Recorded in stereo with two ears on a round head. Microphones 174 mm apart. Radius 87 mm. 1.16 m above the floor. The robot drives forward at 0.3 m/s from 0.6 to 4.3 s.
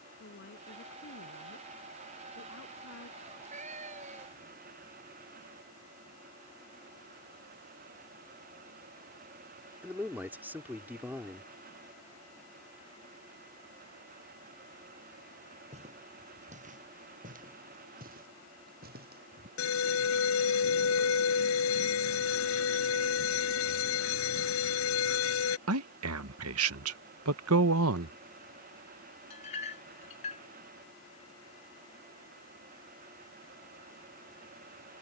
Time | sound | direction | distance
0.2 | a woman speaking | 55° left (ahead or behind) | ?
3.2 | a cat meowing | 35° right (ahead or behind) | ?
9.8 | a man speaking | 10° right (ahead or behind) | ?
15.7 | footsteps | 35° right (ahead or behind) | ?
19.6 | an alarm | 80° left | ?
25.7 | a man speaking | 80° right | ?
29.3 | a clink | 35° left (ahead or behind) | ?